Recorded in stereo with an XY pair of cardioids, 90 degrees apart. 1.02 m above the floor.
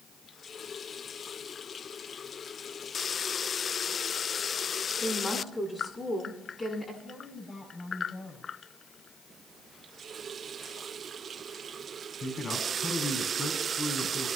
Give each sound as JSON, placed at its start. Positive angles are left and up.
{"t": 5.0, "sound": "a woman speaking", "azimuth_deg": 35, "distance_m": 8.0}
{"t": 7.0, "sound": "a woman speaking", "azimuth_deg": 40, "distance_m": 8.0}
{"t": 12.2, "sound": "a man speaking", "azimuth_deg": 40, "distance_m": 8.0}